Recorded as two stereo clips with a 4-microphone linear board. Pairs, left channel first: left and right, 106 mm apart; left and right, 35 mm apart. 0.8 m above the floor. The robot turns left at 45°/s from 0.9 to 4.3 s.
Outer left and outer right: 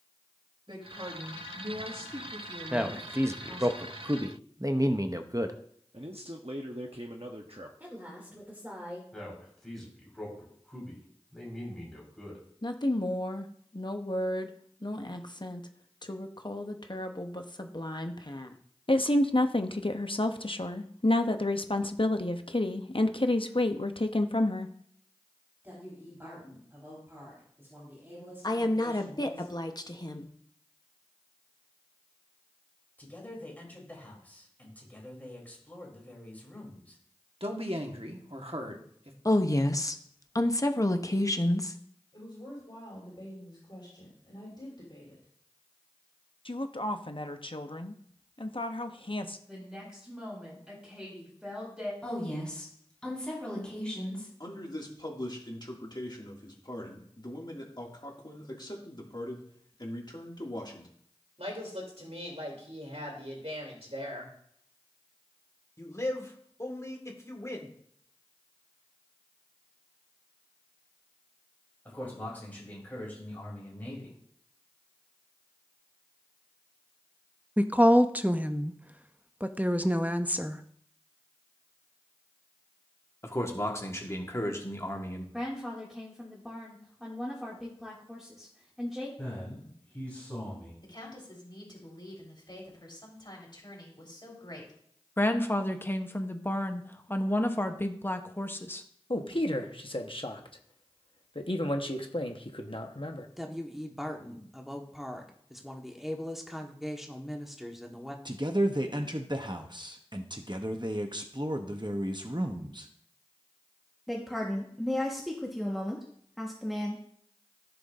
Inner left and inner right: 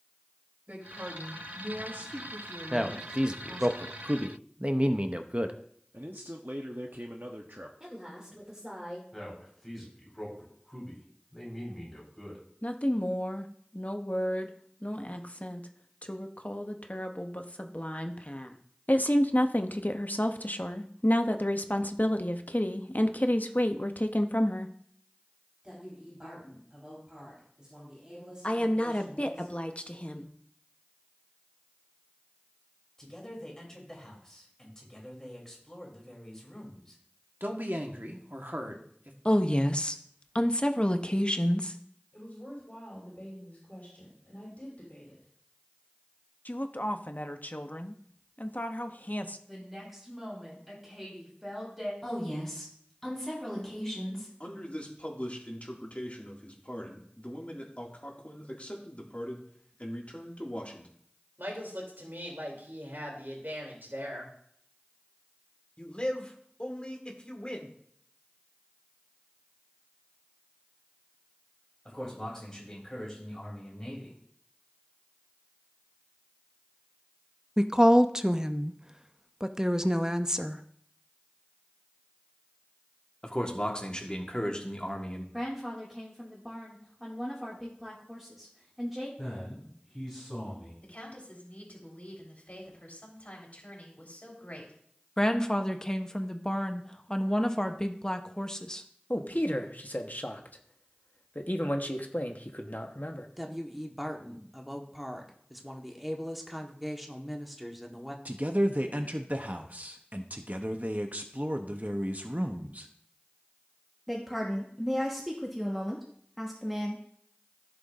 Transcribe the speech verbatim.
Beg pardon, may I speak with your Now, wife, these if Roper possible? Kubi, they mean me no good. An instant later there came another truck. At last, with a sigh, Now, if these be Roper Kubi, they mean me no good. Nothing more, no word, no accent to recall the terrible but sublime path. It seemed nothing to get herself to shore, now that the responsibility of Kitty and Kitty's weight were taken from her. W E. Barton of Oak Park is one of the ablest. I am not a bit obliged to him. Together they entered the house, and together they explored the various rooms. Don't be angry or hurt. If Oh, yes, on several occasions. It was worthwhile debating this question, and I did debate it. She looked often at her children and thought how handsome. The next moment, a Katy fell dead. Oh, yes, on several occasions. Under this published interpretation of his pardon, the women at Algonquin accepted the pardon and returned to Washington. Michaels looks to me like he had the advantage there. You live only if you win. Of course, boxing should be encouraged in the Army and Navy. We called to him, but there was no answer. Of course, boxing should be encouraged in the Army and... Grandfather came from the barn on one of our big black horses, and Jake... Then he saw me. The Countess's need to believe in the faith of her sometime attorney was so great. Grandfather came from the barn on one of our big black horses. Oh, Peter, she said, shocked. But even when she explained, he could not remember. W E. Barton of Oak Park is one of the ablest congregational ministers in the West. Together they entered the house, and together they explored the various rooms. Beg pardon, may I speak with you a moment? Asked the man.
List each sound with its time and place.
0.7 s a woman speaking: 55° right, 4 m; by 3.7 s straight behind, 4 m
2.7 s a man speaking: 10° right (ahead or behind), 0.7 m; by 5.5 s 35° right (ahead or behind), 0.7 m
5.9 s a man speaking: 65° right (ahead or behind), 0.9 m
7.8 s a woman speaking: 20° right (ahead or behind), 2.5 m
9.1 s a man speaking: 5° left (ahead or behind), 5 m
12.6 s a woman speaking: 45° left (ahead or behind), 0.8 m
18.9 s a woman speaking: 55° left (ahead or behind), 0.7 m
25.6 s a woman speaking: 20° right (ahead or behind), 4.5 m
28.4 s a woman speaking: 40° left (ahead or behind), 0.9 m
33.0 s a man speaking: 15° left (ahead or behind), 3.5 m
37.4 s a man speaking: 65° right (ahead or behind), 1.4 m
39.2 s a woman speaking: 30° left (ahead or behind), 0.8 m
42.1 s a woman speaking: 45° left (ahead or behind), 6 m
46.5 s a woman speaking: 55° left (ahead or behind), 0.8 m
49.5 s a woman speaking: 5° right (ahead or behind), 5.5 m
52.0 s a woman speaking: 10° left (ahead or behind), 5 m
54.4 s a man speaking: 40° left (ahead or behind), 2 m
61.4 s a woman speaking: 75° right (ahead or behind), 3 m
65.8 s a man speaking: 30° left (ahead or behind), 1.9 m
71.8 s a man speaking: 15° left (ahead or behind), 5.5 m
77.6 s a woman speaking: 15° right (ahead or behind), 0.6 m
83.2 s a man speaking: 25° left (ahead or behind), 1.5 m
85.3 s a woman speaking: centre (ahead or behind), 2 m
89.2 s a man speaking: 15° left (ahead or behind), 6.5 m
90.8 s a woman speaking: 45° left (ahead or behind), 4 m
95.2 s a woman speaking: 20° left (ahead or behind), 0.8 m
99.1 s a man speaking: 55° left (ahead or behind), 1.1 m
103.4 s a woman speaking: centre (ahead or behind), 1.4 m
108.2 s a man speaking: 45° right (ahead or behind), 0.8 m
114.1 s a woman speaking: centre (ahead or behind), 1.2 m